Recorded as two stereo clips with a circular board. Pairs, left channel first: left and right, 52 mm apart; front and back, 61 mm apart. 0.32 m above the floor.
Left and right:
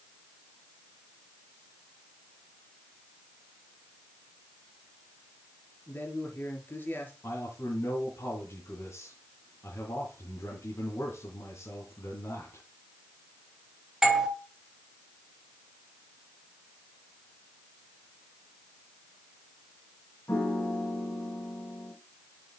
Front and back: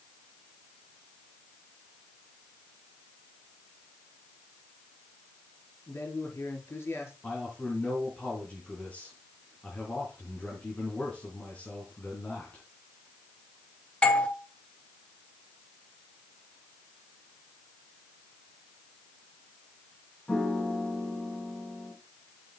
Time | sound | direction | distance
5.9 | a man speaking | 40° left | 5 m
7.2 | a man speaking | 65° left | 3.5 m
14.0 | a doorbell | 20° right | 1.5 m
20.3 | a piano | 70° left | 4 m